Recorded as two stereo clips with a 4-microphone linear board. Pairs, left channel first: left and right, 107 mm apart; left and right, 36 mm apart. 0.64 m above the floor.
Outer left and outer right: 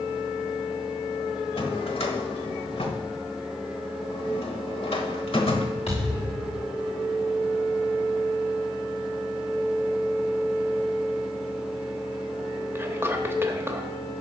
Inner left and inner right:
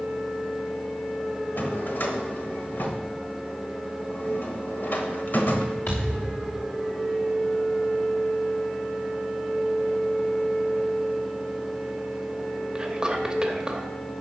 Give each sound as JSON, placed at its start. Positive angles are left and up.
{"t": 1.6, "sound": "a drawer", "side_deg": 60, "distance_m": 1.2}
{"t": 5.9, "sound": "a thud", "side_deg": 70, "distance_m": 5.0}
{"t": 12.8, "sound": "whispering", "side_deg": -20, "distance_m": 0.9}